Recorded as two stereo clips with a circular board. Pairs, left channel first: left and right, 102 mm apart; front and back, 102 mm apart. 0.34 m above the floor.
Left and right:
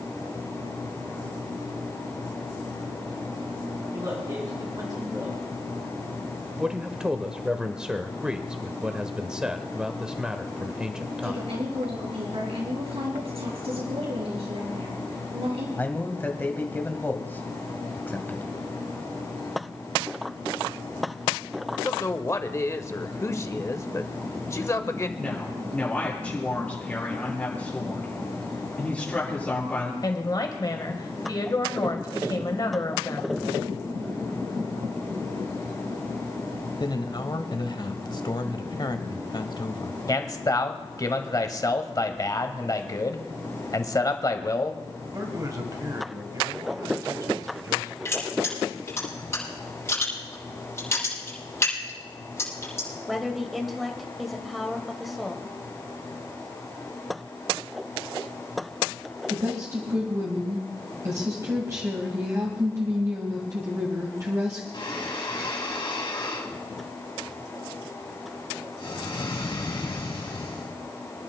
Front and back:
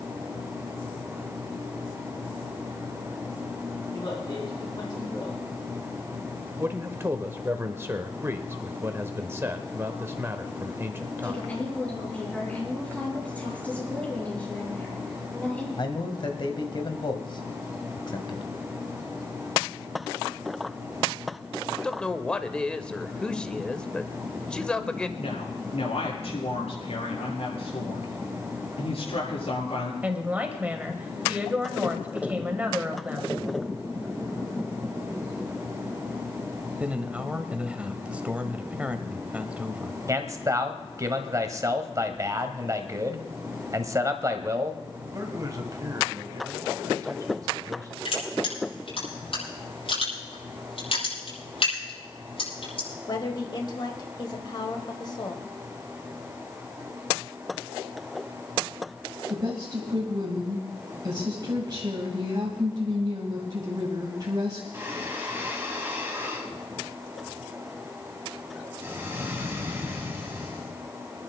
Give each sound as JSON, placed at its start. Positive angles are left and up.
{"t": 3.9, "sound": "a man speaking", "azimuth_deg": -40, "distance_m": 4.5}
{"t": 6.6, "sound": "a man speaking", "azimuth_deg": -160, "distance_m": 0.9}
{"t": 11.2, "sound": "a woman speaking", "azimuth_deg": -75, "distance_m": 6.5}
{"t": 15.8, "sound": "a man speaking", "azimuth_deg": 25, "distance_m": 1.7}
{"t": 21.8, "sound": "a woman speaking", "azimuth_deg": 75, "distance_m": 1.0}
{"t": 25.2, "sound": "a woman speaking", "azimuth_deg": 15, "distance_m": 7.0}
{"t": 30.0, "sound": "a woman speaking", "azimuth_deg": 115, "distance_m": 2.0}
{"t": 36.8, "sound": "a man speaking", "azimuth_deg": 110, "distance_m": 1.2}
{"t": 40.1, "sound": "a man speaking", "azimuth_deg": 135, "distance_m": 1.3}
{"t": 45.0, "sound": "a man speaking", "azimuth_deg": -135, "distance_m": 2.0}
{"t": 48.0, "sound": "crushing", "azimuth_deg": 25, "distance_m": 8.0}
{"t": 53.1, "sound": "a woman speaking", "azimuth_deg": 0, "distance_m": 1.7}
{"t": 59.3, "sound": "a woman speaking", "azimuth_deg": -145, "distance_m": 2.0}
{"t": 64.7, "sound": "breathing", "azimuth_deg": 120, "distance_m": 3.0}